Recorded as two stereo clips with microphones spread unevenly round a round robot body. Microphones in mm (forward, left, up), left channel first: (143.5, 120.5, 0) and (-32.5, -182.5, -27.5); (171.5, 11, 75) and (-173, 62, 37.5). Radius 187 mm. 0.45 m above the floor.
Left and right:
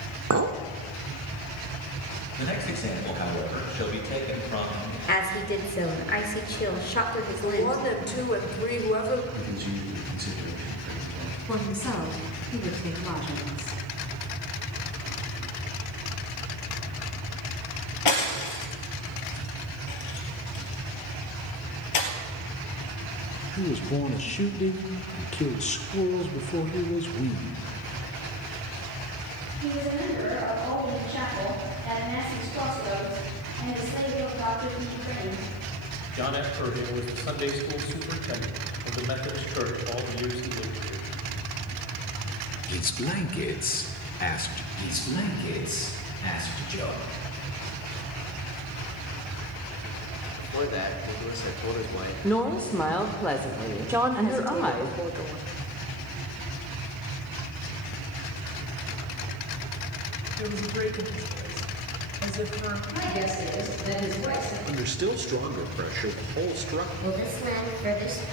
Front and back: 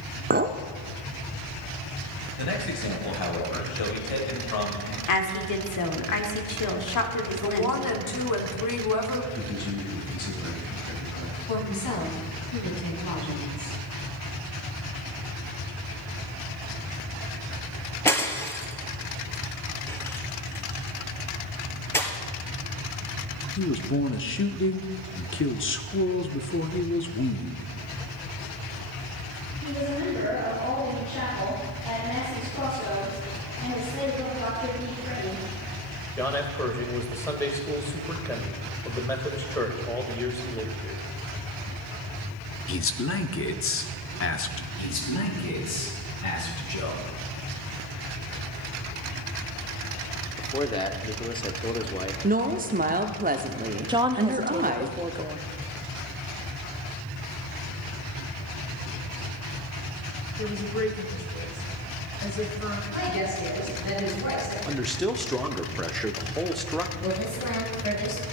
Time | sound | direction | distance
0.3 | a clink | 145° right | 0.6 m
2.4 | a man speaking | 5° right | 3 m
5.1 | a woman speaking | straight ahead | 1.7 m
7.4 | a woman speaking | 5° left | 1.6 m
9.3 | a man speaking | 60° right | 3.5 m
11.5 | a woman speaking | 25° right | 4 m
18.1 | breaking glass | 75° left | 1.7 m
23.6 | a man speaking | 5° left | 0.8 m
29.6 | a woman speaking | 65° right | 6.5 m
36.2 | a man speaking | 75° left | 2 m
42.7 | a man speaking | 10° left | 0.9 m
44.8 | a man speaking | 20° right | 6.5 m
50.4 | a man speaking | 70° left | 1.1 m
52.2 | a woman speaking | 150° left | 0.8 m
53.9 | a woman speaking | 175° right | 0.7 m
60.4 | a woman speaking | 60° right | 2.5 m
62.9 | a woman speaking | 30° left | 5 m
64.7 | a man speaking | 105° right | 0.9 m
67.0 | a woman speaking | 55° right | 4 m